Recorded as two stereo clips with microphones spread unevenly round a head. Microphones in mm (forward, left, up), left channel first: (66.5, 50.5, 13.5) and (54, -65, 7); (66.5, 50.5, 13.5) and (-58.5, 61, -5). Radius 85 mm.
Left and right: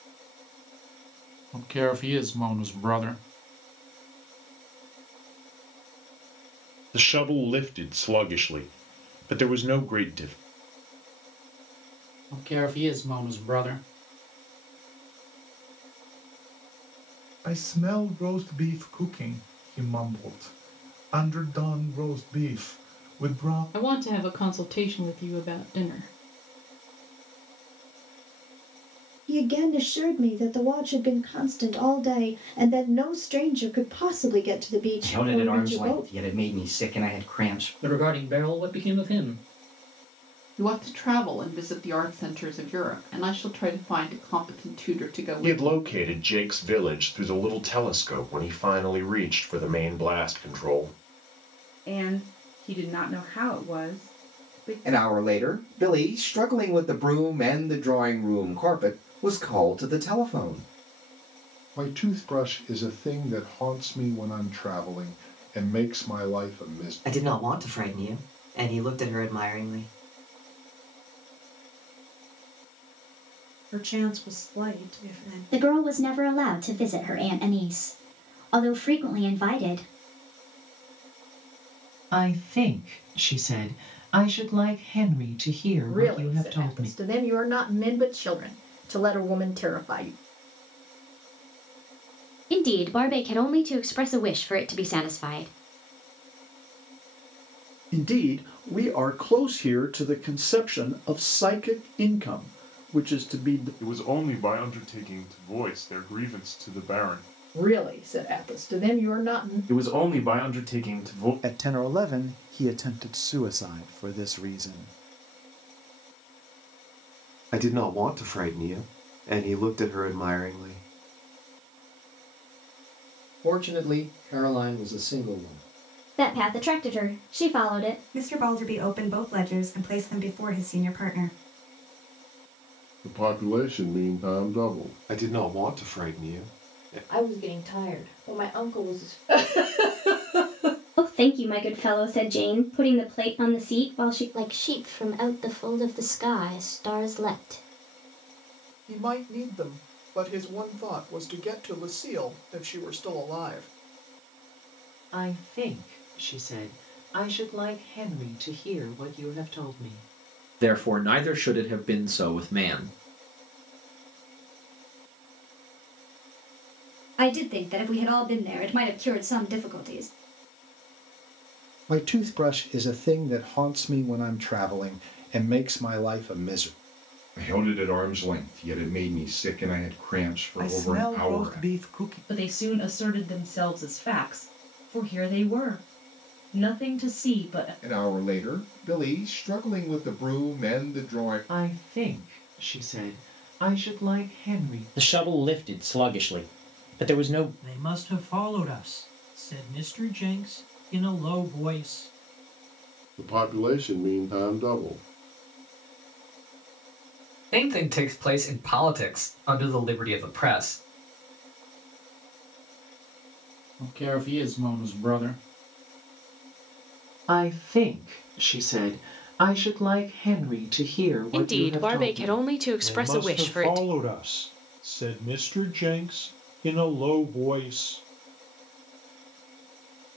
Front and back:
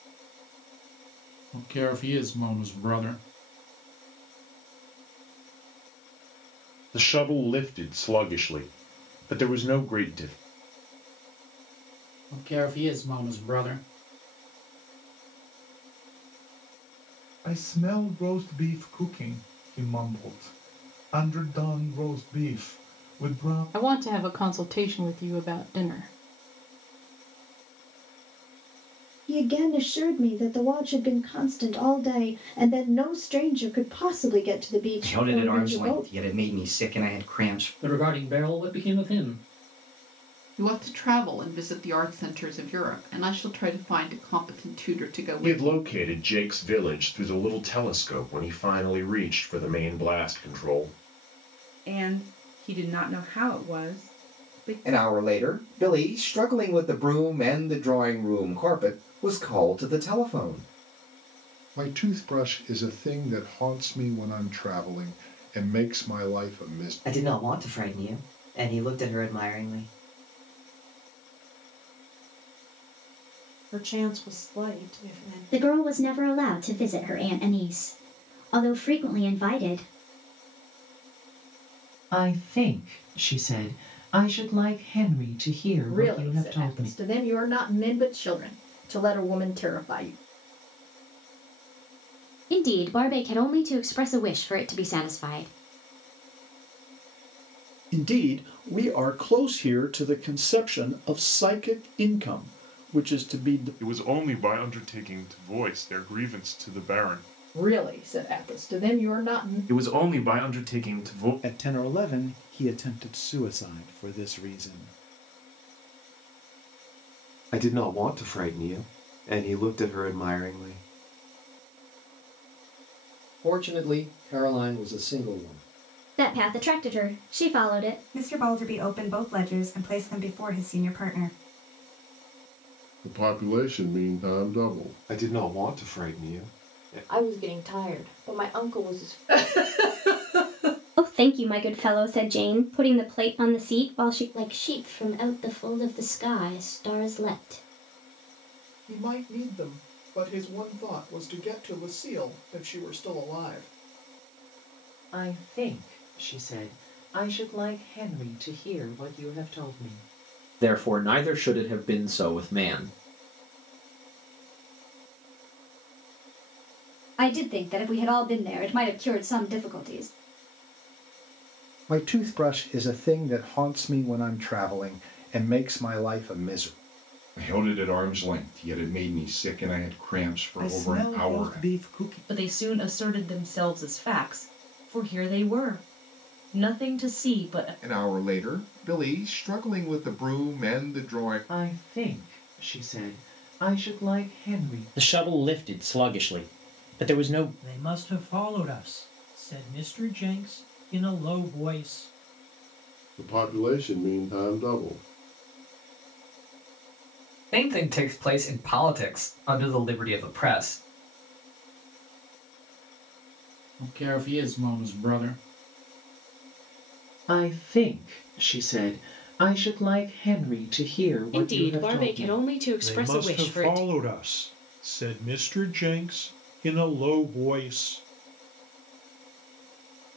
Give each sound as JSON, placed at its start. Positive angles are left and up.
{"t": 1.5, "sound": "a man speaking", "azimuth_deg": -15, "distance_m": 1.0}
{"t": 6.9, "sound": "a man speaking", "azimuth_deg": -75, "distance_m": 0.7}
{"t": 12.3, "sound": "a man speaking", "azimuth_deg": -80, "distance_m": 2.0}
{"t": 17.4, "sound": "a man speaking", "azimuth_deg": -85, "distance_m": 2.5}
{"t": 23.7, "sound": "a woman speaking", "azimuth_deg": 100, "distance_m": 0.7}
{"t": 29.3, "sound": "a woman speaking", "azimuth_deg": -95, "distance_m": 1.3}
{"t": 35.0, "sound": "a man speaking", "azimuth_deg": 160, "distance_m": 1.4}
{"t": 37.8, "sound": "a man speaking", "azimuth_deg": -105, "distance_m": 1.3}
{"t": 40.6, "sound": "a woman speaking", "azimuth_deg": 170, "distance_m": 1.0}
{"t": 45.4, "sound": "a man speaking", "azimuth_deg": -50, "distance_m": 1.6}
{"t": 51.9, "sound": "a woman speaking", "azimuth_deg": 155, "distance_m": 0.7}
{"t": 54.9, "sound": "a man speaking", "azimuth_deg": -115, "distance_m": 1.2}
{"t": 61.8, "sound": "a man speaking", "azimuth_deg": 175, "distance_m": 0.8}
{"t": 67.0, "sound": "a man speaking", "azimuth_deg": -65, "distance_m": 2.0}
{"t": 73.7, "sound": "a woman speaking", "azimuth_deg": -115, "distance_m": 1.2}
{"t": 75.5, "sound": "a woman speaking", "azimuth_deg": -60, "distance_m": 1.6}
{"t": 82.1, "sound": "a woman speaking", "azimuth_deg": -85, "distance_m": 2.5}
{"t": 85.9, "sound": "a woman speaking", "azimuth_deg": -35, "distance_m": 2.0}
{"t": 92.5, "sound": "a woman speaking", "azimuth_deg": 15, "distance_m": 0.6}
{"t": 97.9, "sound": "a man speaking", "azimuth_deg": -170, "distance_m": 0.7}
{"t": 103.8, "sound": "a man speaking", "azimuth_deg": 150, "distance_m": 0.7}
{"t": 107.5, "sound": "a woman speaking", "azimuth_deg": -120, "distance_m": 1.1}
{"t": 109.7, "sound": "a man speaking", "azimuth_deg": -170, "distance_m": 1.0}
{"t": 111.4, "sound": "a man speaking", "azimuth_deg": -40, "distance_m": 0.5}
{"t": 117.5, "sound": "a man speaking", "azimuth_deg": -40, "distance_m": 0.6}
{"t": 123.4, "sound": "a man speaking", "azimuth_deg": -120, "distance_m": 1.1}
{"t": 126.2, "sound": "a woman speaking", "azimuth_deg": 170, "distance_m": 0.7}
{"t": 128.1, "sound": "a woman speaking", "azimuth_deg": -80, "distance_m": 2.5}
{"t": 133.0, "sound": "a man speaking", "azimuth_deg": 180, "distance_m": 0.8}
{"t": 135.1, "sound": "a man speaking", "azimuth_deg": -70, "distance_m": 1.3}
{"t": 137.1, "sound": "a woman speaking", "azimuth_deg": 115, "distance_m": 1.2}
{"t": 139.3, "sound": "a giggle", "azimuth_deg": -160, "distance_m": 1.1}
{"t": 141.0, "sound": "a woman speaking", "azimuth_deg": 130, "distance_m": 0.6}
{"t": 144.3, "sound": "a woman speaking", "azimuth_deg": -40, "distance_m": 1.1}
{"t": 148.9, "sound": "a woman speaking", "azimuth_deg": -60, "distance_m": 2.0}
{"t": 155.1, "sound": "a woman speaking", "azimuth_deg": -80, "distance_m": 2.0}
{"t": 160.6, "sound": "a man speaking", "azimuth_deg": -110, "distance_m": 0.8}
{"t": 167.2, "sound": "a woman speaking", "azimuth_deg": -90, "distance_m": 1.3}
{"t": 171.9, "sound": "a man speaking", "azimuth_deg": -100, "distance_m": 0.6}
{"t": 177.4, "sound": "a man speaking", "azimuth_deg": -125, "distance_m": 0.9}
{"t": 180.6, "sound": "a man speaking", "azimuth_deg": -25, "distance_m": 1.2}
{"t": 182.3, "sound": "a woman speaking", "azimuth_deg": 130, "distance_m": 1.5}
{"t": 187.8, "sound": "a man speaking", "azimuth_deg": 110, "distance_m": 1.6}
{"t": 191.5, "sound": "a woman speaking", "azimuth_deg": -80, "distance_m": 0.9}
{"t": 195.0, "sound": "a man speaking", "azimuth_deg": -135, "distance_m": 0.6}
{"t": 197.6, "sound": "a man speaking", "azimuth_deg": -85, "distance_m": 2.5}
{"t": 203.2, "sound": "a man speaking", "azimuth_deg": -60, "distance_m": 0.9}
{"t": 207.5, "sound": "a man speaking", "azimuth_deg": -85, "distance_m": 2.5}
{"t": 213.8, "sound": "a man speaking", "azimuth_deg": 170, "distance_m": 1.1}
{"t": 217.3, "sound": "a woman speaking", "azimuth_deg": -40, "distance_m": 1.8}
{"t": 221.3, "sound": "a woman speaking", "azimuth_deg": -10, "distance_m": 0.6}
{"t": 222.8, "sound": "a man speaking", "azimuth_deg": -155, "distance_m": 0.6}